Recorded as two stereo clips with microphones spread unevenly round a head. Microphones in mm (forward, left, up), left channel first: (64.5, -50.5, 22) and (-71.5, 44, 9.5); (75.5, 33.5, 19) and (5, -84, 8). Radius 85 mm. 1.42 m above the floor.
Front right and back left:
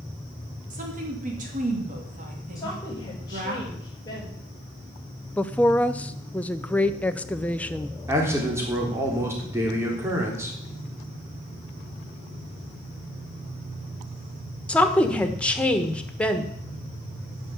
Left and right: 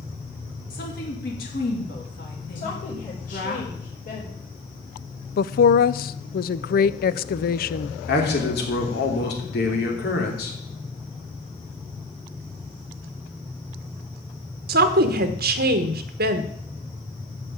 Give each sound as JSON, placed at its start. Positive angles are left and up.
{"t": 0.7, "sound": "a woman speaking", "azimuth_deg": 100, "distance_m": 3.0}
{"t": 2.5, "sound": "a woman speaking", "azimuth_deg": 40, "distance_m": 5.0}
{"t": 5.4, "sound": "a woman speaking", "azimuth_deg": 45, "distance_m": 0.6}
{"t": 8.1, "sound": "a man speaking", "azimuth_deg": 70, "distance_m": 3.5}
{"t": 14.7, "sound": "a woman speaking", "azimuth_deg": -120, "distance_m": 1.4}